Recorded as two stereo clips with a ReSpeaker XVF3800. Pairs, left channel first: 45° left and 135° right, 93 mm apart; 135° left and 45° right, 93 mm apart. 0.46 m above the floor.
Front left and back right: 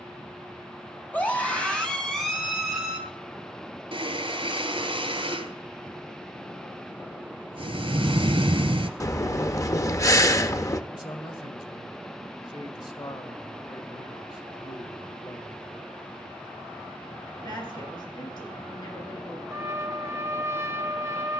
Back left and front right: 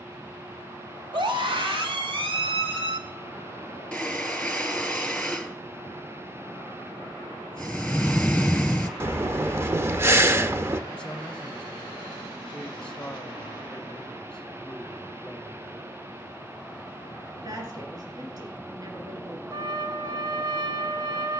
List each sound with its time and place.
1.1 s a scream: 25° right, 2.5 m; by 3.0 s 50° right, 3 m
3.9 s breathing: 145° right, 1.3 m
9.0 s breathing: 5° left, 0.6 m
10.9 s a man speaking: 60° left, 1.6 m
17.4 s a woman speaking: straight ahead, 5.5 m
19.5 s a trumpet: 75° right, 0.9 m